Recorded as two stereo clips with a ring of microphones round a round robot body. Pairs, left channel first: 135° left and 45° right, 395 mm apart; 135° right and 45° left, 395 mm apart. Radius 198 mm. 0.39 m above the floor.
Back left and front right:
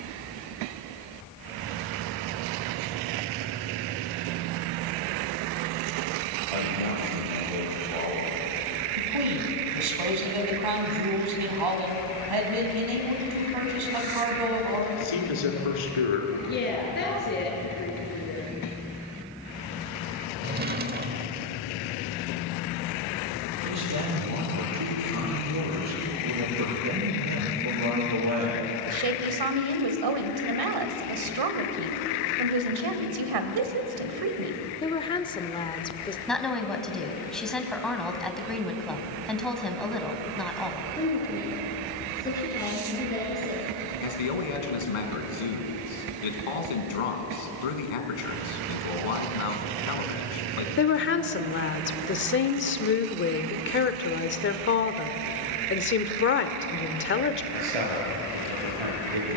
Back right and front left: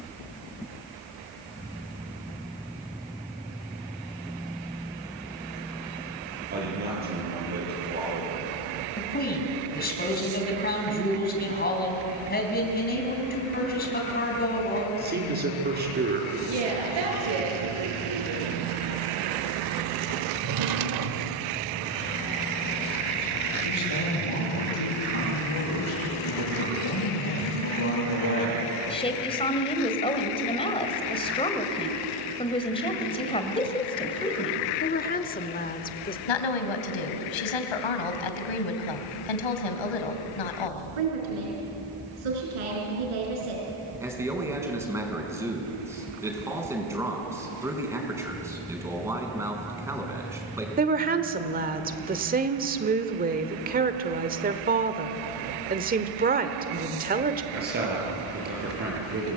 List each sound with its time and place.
6.5 s a man speaking: 20° right, 9 m
9.0 s a man speaking: 70° right, 4 m
15.0 s a man speaking: 110° left, 5 m
16.5 s a woman speaking: 70° left, 6.5 m
20.4 s a drawer: 20° left, 0.9 m
23.6 s a man speaking: 95° right, 9 m
28.9 s a woman speaking: 60° right, 2 m
34.8 s a woman speaking: 165° right, 1.0 m
36.3 s a woman speaking: 135° right, 2.5 m
41.0 s a woman speaking: 55° left, 5 m
44.0 s a man speaking: 130° left, 4 m
50.8 s a woman speaking: 95° left, 1.2 m
57.5 s a man speaking: 20° right, 6.5 m